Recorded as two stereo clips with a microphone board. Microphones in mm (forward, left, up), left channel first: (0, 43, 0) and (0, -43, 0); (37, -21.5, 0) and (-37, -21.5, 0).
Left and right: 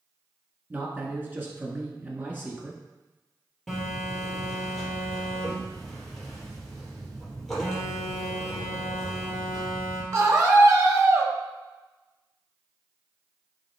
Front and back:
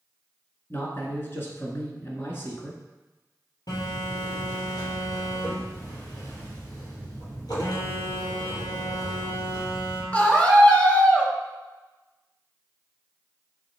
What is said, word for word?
Not that is just for me and my secret.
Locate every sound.
0.7 s a man speaking: 35° right, 1.8 m
3.7 s a phone buzzing: straight ahead, 3 m
10.1 s a scream: 65° right, 1.4 m